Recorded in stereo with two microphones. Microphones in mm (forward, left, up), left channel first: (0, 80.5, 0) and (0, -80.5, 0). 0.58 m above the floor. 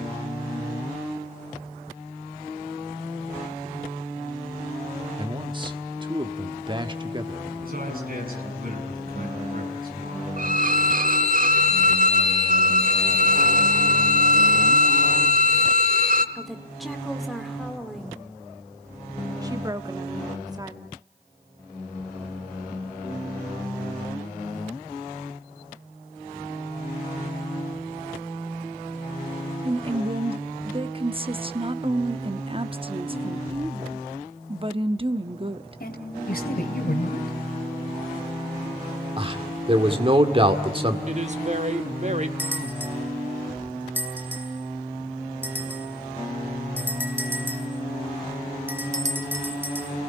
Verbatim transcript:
And once two of them dashed together. His eyes danced literally. Oh, the jackals are howling. She broke another silence. In England, they consist not only in abstinence from evil, but in doing good. And you say that you were not. Ah, there was no doubt that some... It is very, very...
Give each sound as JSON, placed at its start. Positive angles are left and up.
{"t": 5.2, "sound": "a man speaking", "side_deg": -30, "distance_m": 1.1}
{"t": 7.6, "sound": "a man speaking", "side_deg": -65, "distance_m": 6.5}
{"t": 10.4, "sound": "a violin", "side_deg": -60, "distance_m": 1.1}
{"t": 16.4, "sound": "a woman speaking", "side_deg": 0, "distance_m": 1.8}
{"t": 19.4, "sound": "a woman speaking", "side_deg": -25, "distance_m": 0.9}
{"t": 29.6, "sound": "a woman speaking", "side_deg": -35, "distance_m": 0.9}
{"t": 35.8, "sound": "a woman speaking", "side_deg": 70, "distance_m": 2.5}
{"t": 39.2, "sound": "a man speaking", "side_deg": -35, "distance_m": 1.9}
{"t": 41.1, "sound": "a woman speaking", "side_deg": -45, "distance_m": 1.0}
{"t": 42.4, "sound": "a bell", "side_deg": -10, "distance_m": 2.5}
{"t": 48.9, "sound": "a bell", "side_deg": -45, "distance_m": 0.5}